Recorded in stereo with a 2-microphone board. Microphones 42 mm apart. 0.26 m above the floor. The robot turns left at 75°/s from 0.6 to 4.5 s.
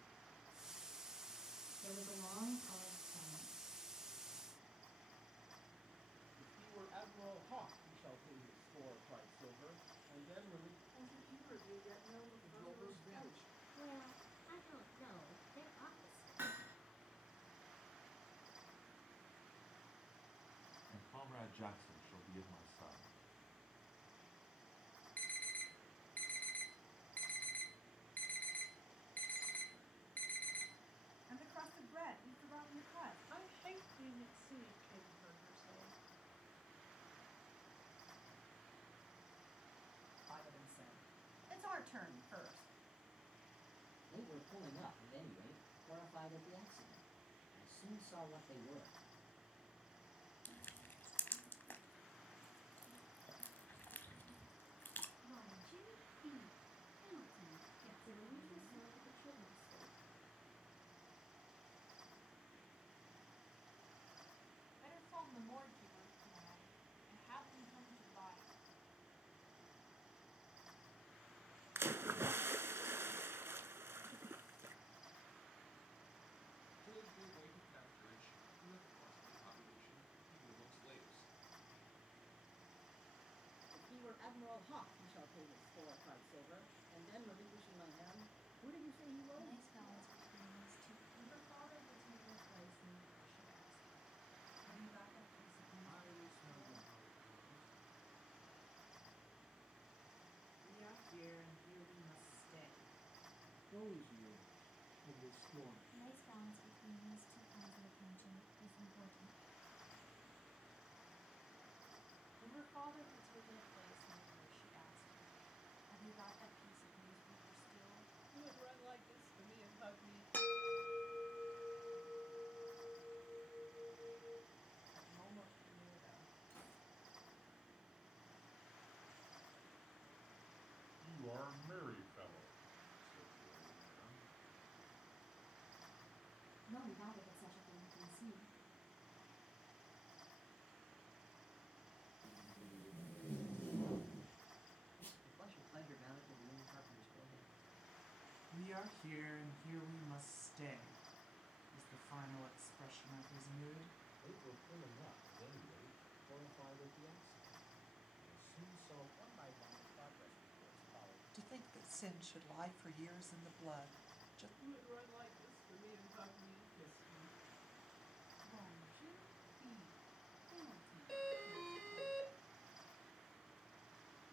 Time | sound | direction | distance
1.8 | a woman speaking | 50° left | 2.5 m
6.4 | a man speaking | 20° right (ahead or behind) | 1.2 m
10.9 | a woman speaking | 55° left (ahead or behind) | 4 m
12.4 | a woman speaking | 10° right (ahead or behind) | 1.9 m
13.8 | a woman speaking | 55° left (ahead or behind) | 3 m
16.4 | hammering | 60° right (ahead or behind) | 1.8 m
20.9 | a man speaking | 35° left (ahead or behind) | 2 m
25.2 | an alarm | 45° left (ahead or behind) | 2.5 m
31.3 | a woman speaking | 50° right (ahead or behind) | 1.8 m
33.3 | a woman speaking | 20° right (ahead or behind) | 1.1 m
40.3 | a woman speaking | 30° right (ahead or behind) | 1.8 m
44.1 | a man speaking | 30° left (ahead or behind) | 3 m
50.5 | crushing | 50° left (ahead or behind) | 0.7 m
55.2 | a woman speaking | 25° right (ahead or behind) | 3 m
58.0 | a woman speaking | 60° left (ahead or behind) | 3 m
64.8 | a woman speaking | 20° left (ahead or behind) | 1.9 m
71.8 | a splash | 85° right | 0.5 m
76.8 | a man speaking | 25° left (ahead or behind) | 3 m
83.7 | a man speaking | 5° right (ahead or behind) | 3 m
89.4 | a woman speaking | 15° left (ahead or behind) | 1.9 m
91.2 | a woman speaking | 10° left (ahead or behind) | 3 m
95.8 | a man speaking | 10° right (ahead or behind) | 3.5 m
100.6 | a woman speaking | 60° left (ahead or behind) | 3.5 m
103.7 | a man speaking | 50° left (ahead or behind) | 3 m
105.9 | a woman speaking | 50° left (ahead or behind) | 1.8 m
112.4 | a woman speaking | 5° right (ahead or behind) | 1.8 m
118.3 | a man speaking | 5° right (ahead or behind) | 0.9 m
120.3 | a bell | 50° left (ahead or behind) | 2 m
124.9 | a woman speaking | 55° left (ahead or behind) | 4.5 m
126.5 | a gunshot | 60° left (ahead or behind) | 3 m
131.0 | a man speaking | 10° right (ahead or behind) | 1.6 m
136.7 | a woman speaking | 45° left (ahead or behind) | 2.5 m
142.2 | tape being pulled | 55° left (ahead or behind) | 3 m
145.2 | a man speaking | 15° right (ahead or behind) | 2.5 m
148.5 | a woman speaking | 10° left (ahead or behind) | 2 m
154.2 | a man speaking | 55° left (ahead or behind) | 4 m
159.2 | a man speaking | 5° right (ahead or behind) | 1.6 m
161.3 | a woman speaking | 5° left (ahead or behind) | 1.0 m
164.6 | a man speaking | 50° right (ahead or behind) | 2.5 m
168.4 | a woman speaking | 45° right (ahead or behind) | 1.3 m
171.1 | a doorbell | 10° left (ahead or behind) | 2.0 m